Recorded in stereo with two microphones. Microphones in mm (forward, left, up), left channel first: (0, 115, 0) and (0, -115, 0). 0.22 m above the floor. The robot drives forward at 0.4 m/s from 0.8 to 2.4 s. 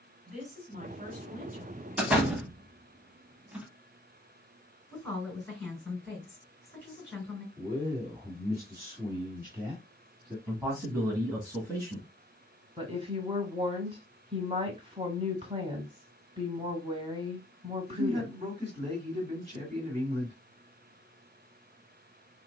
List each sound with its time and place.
0.3 s a woman speaking: 35° right (ahead or behind), 1.8 m
2.0 s a door slam: 5° right (ahead or behind), 0.7 m
4.9 s a woman speaking: 10° left (ahead or behind), 3 m
7.6 s a man speaking: 15° right (ahead or behind), 1.3 m
10.5 s a man speaking: centre (ahead or behind), 2.0 m
12.8 s a woman speaking: 25° right (ahead or behind), 1.2 m
17.9 s a man speaking: 30° right (ahead or behind), 1.8 m